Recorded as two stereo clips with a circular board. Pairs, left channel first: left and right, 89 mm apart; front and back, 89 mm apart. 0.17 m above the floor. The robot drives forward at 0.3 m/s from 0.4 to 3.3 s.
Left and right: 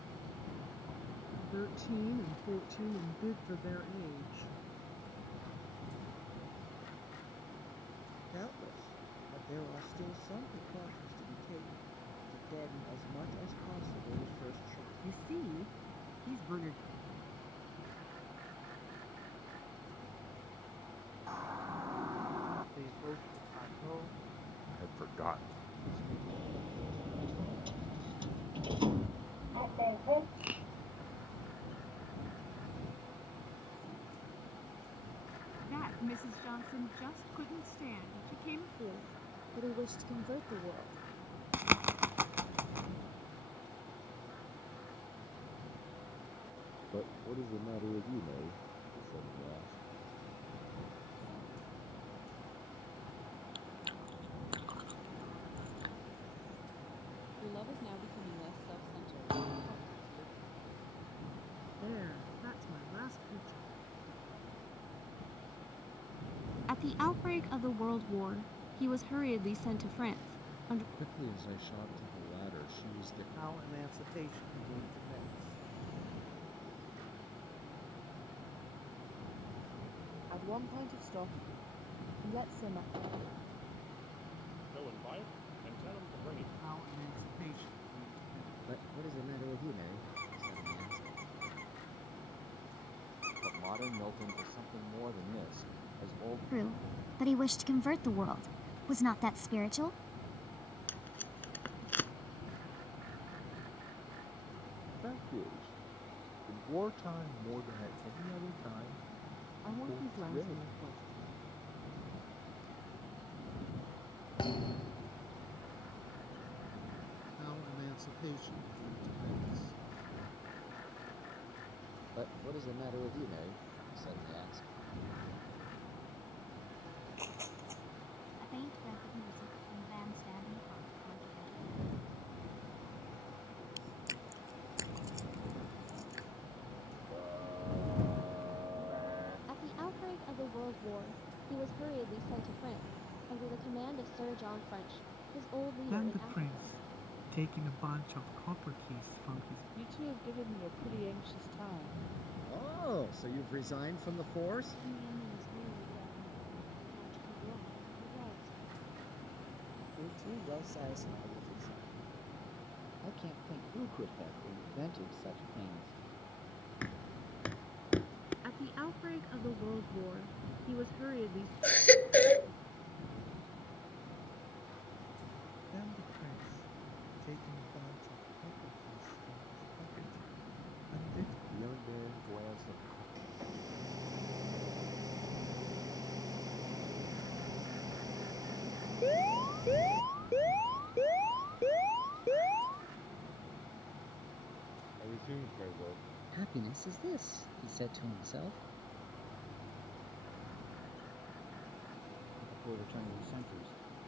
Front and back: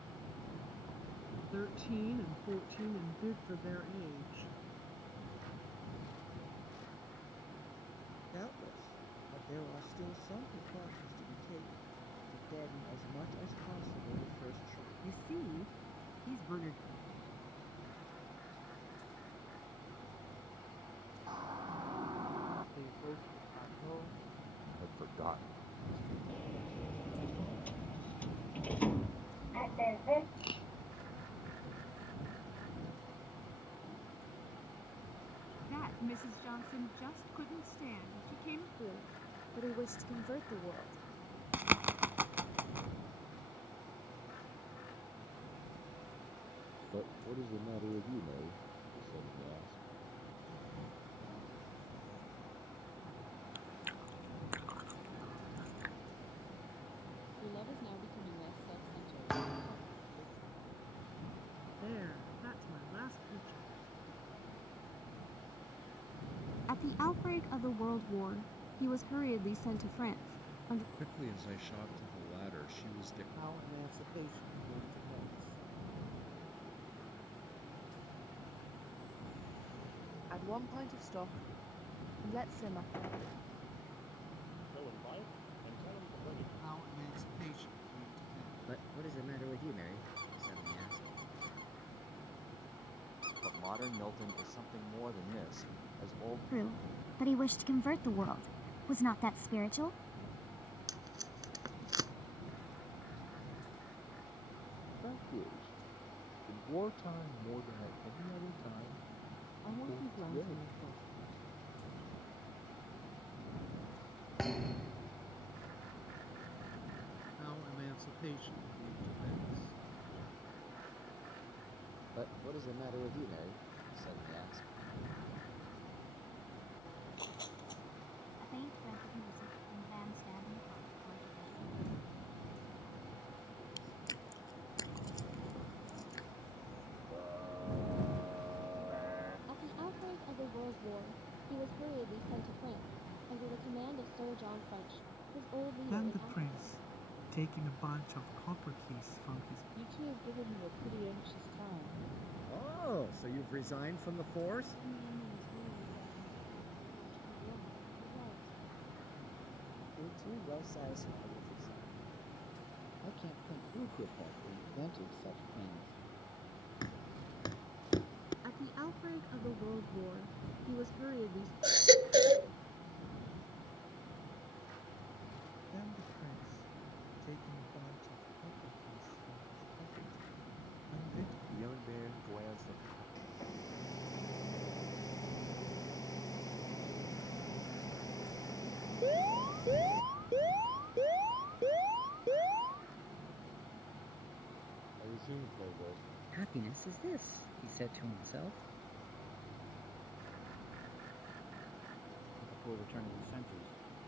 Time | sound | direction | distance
1.5 | a woman speaking | 105° left | ?
8.3 | a woman speaking | 45° left | ?
15.0 | a woman speaking | 45° right | ?
21.3 | a siren | 150° right | ?
22.8 | a man speaking | 20° right | ?
24.7 | a man speaking | straight behind | ?
26.3 | a sliding door | 75° right | ?
30.4 | a crack | 15° right | ?
35.6 | a woman speaking | 45° left | ?
38.8 | a woman speaking | 60° right | ?
41.5 | a bird | 135° right | ?
46.9 | a man speaking | 150° left | ?
53.5 | chewing | 115° right | ?
57.4 | a woman speaking | 5° left | ?
59.3 | a thud | 85° right | ?
61.8 | a woman speaking | 125° right | ?
66.7 | a woman speaking | straight ahead | ?
70.9 | a man speaking | 90° left | ?
73.3 | a man speaking | 170° right | ?
80.3 | a woman speaking | 90° right | ?
82.9 | a gunshot | 65° right | ?
84.7 | a man speaking | 5° right | ?
86.6 | a man speaking | 80° right | ?
88.7 | a man speaking | 90° right | ?
90.2 | a squeak | 155° right | ?
93.4 | a man speaking | 95° right | ?
96.5 | a woman speaking | 5° left | ?
100.9 | tape being pulled | 155° left | ?
105.0 | a man speaking | 10° right | ?
109.6 | a woman speaking | 5° right | ?
114.4 | a thud | 85° left | ?
117.4 | a man speaking | 70° left | ?
122.2 | a man speaking | 130° right | ?
127.0 | tearing paper | 35° right | ?
128.4 | a woman speaking | 40° left | ?
133.8 | chewing | 40° right | ?
137.1 | a scream | 125° right | ?
139.5 | a woman speaking | 175° left | ?
145.9 | a man speaking | 40° right | ?
149.8 | a woman speaking | 175° left | ?
152.4 | a man speaking | 55° left | ?
154.8 | a woman speaking | 5° right | ?
160.0 | a man speaking | 40° right | ?
163.0 | a man speaking | 5° right | ?
166.8 | knocking | 15° left | ?
168.4 | a woman speaking | 160° right | ?
171.6 | a baby crying | 160° left | ?
175.7 | a man speaking | 40° left | ?
181.5 | a man speaking | 120° right | ?
183.2 | a hair dryer | 45° right | ?
189.0 | an alarm | 145° left | ?
195.0 | a man speaking | 160° left | ?
196.3 | a man speaking | 115° right | ?
202.4 | a man speaking | 70° right | ?